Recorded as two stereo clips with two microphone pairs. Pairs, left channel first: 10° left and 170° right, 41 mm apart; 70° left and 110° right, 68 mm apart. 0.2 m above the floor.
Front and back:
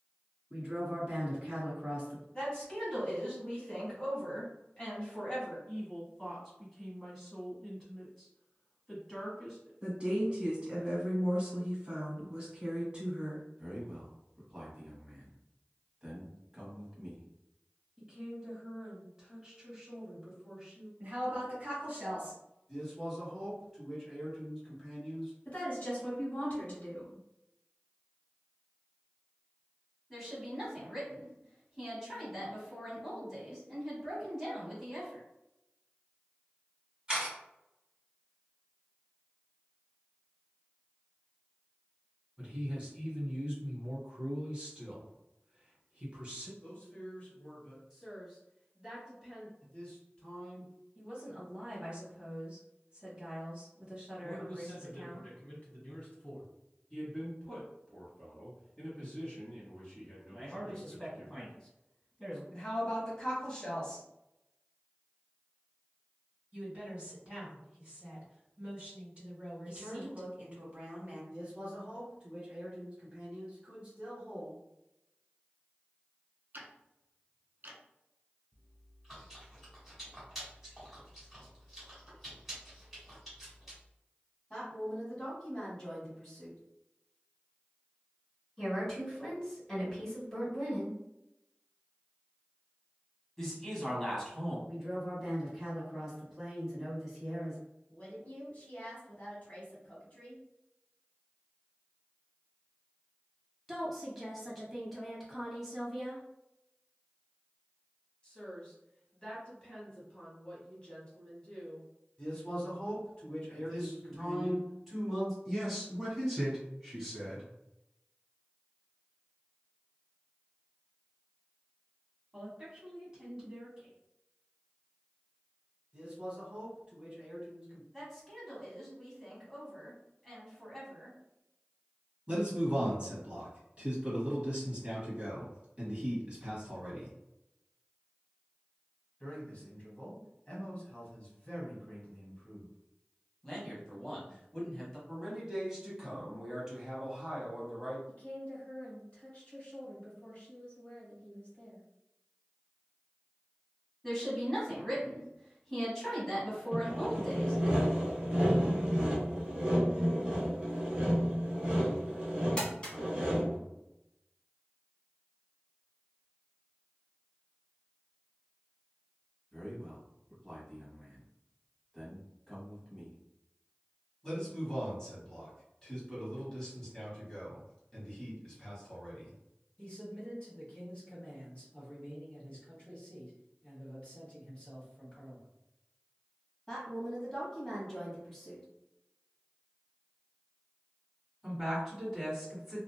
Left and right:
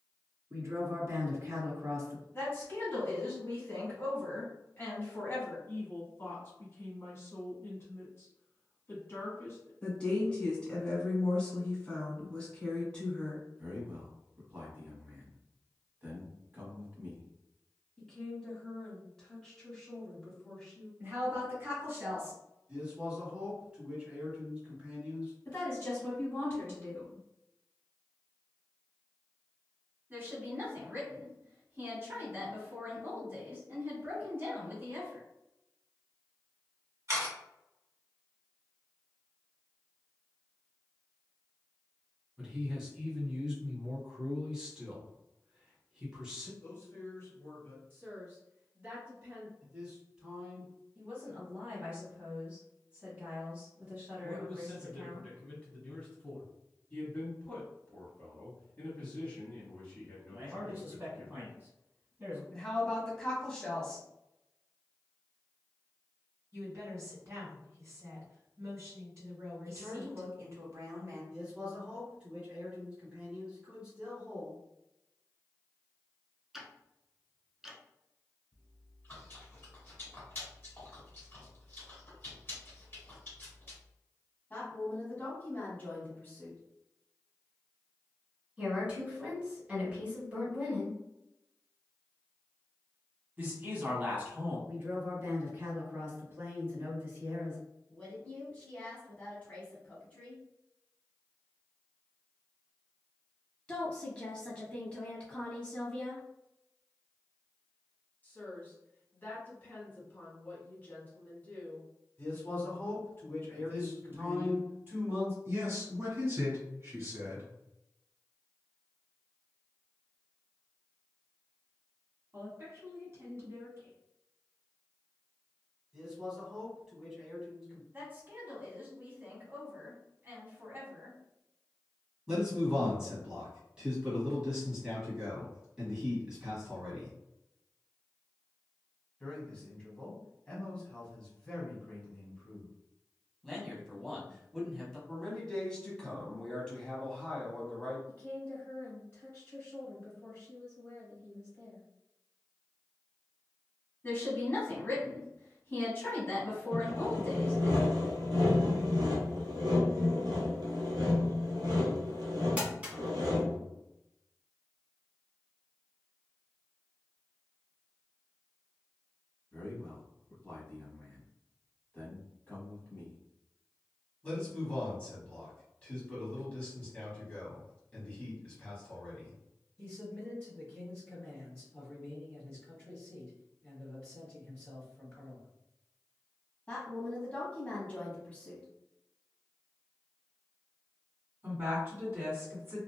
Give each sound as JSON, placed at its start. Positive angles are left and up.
{"t": 0.5, "sound": "a woman speaking", "azimuth_deg": -105, "distance_m": 1.9}
{"t": 2.3, "sound": "a woman speaking", "azimuth_deg": 50, "distance_m": 1.8}
{"t": 5.7, "sound": "a woman speaking", "azimuth_deg": 90, "distance_m": 1.6}
{"t": 9.8, "sound": "a woman speaking", "azimuth_deg": 135, "distance_m": 1.5}
{"t": 13.6, "sound": "a man speaking", "azimuth_deg": -115, "distance_m": 1.2}
{"t": 18.0, "sound": "a woman speaking", "azimuth_deg": 135, "distance_m": 1.3}
{"t": 21.0, "sound": "a woman speaking", "azimuth_deg": -150, "distance_m": 1.4}
{"t": 22.7, "sound": "a man speaking", "azimuth_deg": -85, "distance_m": 1.6}
{"t": 25.4, "sound": "a woman speaking", "azimuth_deg": 35, "distance_m": 1.2}
{"t": 30.1, "sound": "a woman speaking", "azimuth_deg": -90, "distance_m": 1.7}
{"t": 37.1, "sound": "a camera shutter", "azimuth_deg": -110, "distance_m": 1.8}
{"t": 42.4, "sound": "a man speaking", "azimuth_deg": -175, "distance_m": 1.1}
{"t": 46.6, "sound": "a man speaking", "azimuth_deg": 60, "distance_m": 1.7}
{"t": 47.9, "sound": "a woman speaking", "azimuth_deg": -110, "distance_m": 1.3}
{"t": 49.6, "sound": "a man speaking", "azimuth_deg": -40, "distance_m": 1.9}
{"t": 51.0, "sound": "a woman speaking", "azimuth_deg": -150, "distance_m": 1.4}
{"t": 54.2, "sound": "a man speaking", "azimuth_deg": 10, "distance_m": 1.4}
{"t": 56.9, "sound": "a man speaking", "azimuth_deg": 55, "distance_m": 1.1}
{"t": 60.3, "sound": "a man speaking", "azimuth_deg": -65, "distance_m": 1.9}
{"t": 62.5, "sound": "a woman speaking", "azimuth_deg": 15, "distance_m": 1.0}
{"t": 66.5, "sound": "a woman speaking", "azimuth_deg": -125, "distance_m": 1.9}
{"t": 69.7, "sound": "a woman speaking", "azimuth_deg": -125, "distance_m": 1.5}
{"t": 71.3, "sound": "a man speaking", "azimuth_deg": -160, "distance_m": 1.2}
{"t": 76.5, "sound": "ticking", "azimuth_deg": 165, "distance_m": 0.6}
{"t": 78.5, "sound": "chewing", "azimuth_deg": 105, "distance_m": 1.5}
{"t": 84.5, "sound": "a woman speaking", "azimuth_deg": 75, "distance_m": 1.6}
{"t": 88.6, "sound": "a woman speaking", "azimuth_deg": -60, "distance_m": 1.8}
{"t": 93.4, "sound": "a man speaking", "azimuth_deg": -65, "distance_m": 1.2}
{"t": 94.7, "sound": "a woman speaking", "azimuth_deg": -90, "distance_m": 1.7}
{"t": 97.9, "sound": "a woman speaking", "azimuth_deg": 15, "distance_m": 1.5}
{"t": 103.7, "sound": "a woman speaking", "azimuth_deg": 95, "distance_m": 1.0}
{"t": 108.2, "sound": "a woman speaking", "azimuth_deg": 45, "distance_m": 1.2}
{"t": 112.2, "sound": "a man speaking", "azimuth_deg": 55, "distance_m": 1.5}
{"t": 113.6, "sound": "a man speaking", "azimuth_deg": -85, "distance_m": 1.8}
{"t": 115.5, "sound": "a man speaking", "azimuth_deg": -85, "distance_m": 1.7}
{"t": 122.3, "sound": "a woman speaking", "azimuth_deg": -110, "distance_m": 1.4}
{"t": 125.9, "sound": "a man speaking", "azimuth_deg": 175, "distance_m": 1.2}
{"t": 127.9, "sound": "a woman speaking", "azimuth_deg": -75, "distance_m": 1.5}
{"t": 132.3, "sound": "a man speaking", "azimuth_deg": -175, "distance_m": 1.8}
{"t": 139.2, "sound": "a man speaking", "azimuth_deg": 10, "distance_m": 1.3}
{"t": 143.4, "sound": "a man speaking", "azimuth_deg": 0, "distance_m": 1.0}
{"t": 145.1, "sound": "a man speaking", "azimuth_deg": 130, "distance_m": 1.1}
{"t": 148.1, "sound": "a woman speaking", "azimuth_deg": 35, "distance_m": 1.5}
{"t": 154.0, "sound": "a woman speaking", "azimuth_deg": 80, "distance_m": 1.5}
{"t": 156.7, "sound": "sawing", "azimuth_deg": -110, "distance_m": 1.1}
{"t": 162.6, "sound": "crumpling", "azimuth_deg": -50, "distance_m": 1.2}
{"t": 169.5, "sound": "a man speaking", "azimuth_deg": 90, "distance_m": 1.0}
{"t": 174.2, "sound": "a man speaking", "azimuth_deg": 45, "distance_m": 1.4}
{"t": 179.8, "sound": "a man speaking", "azimuth_deg": 30, "distance_m": 1.8}
{"t": 186.7, "sound": "a woman speaking", "azimuth_deg": 60, "distance_m": 1.0}
{"t": 191.4, "sound": "a woman speaking", "azimuth_deg": -90, "distance_m": 2.0}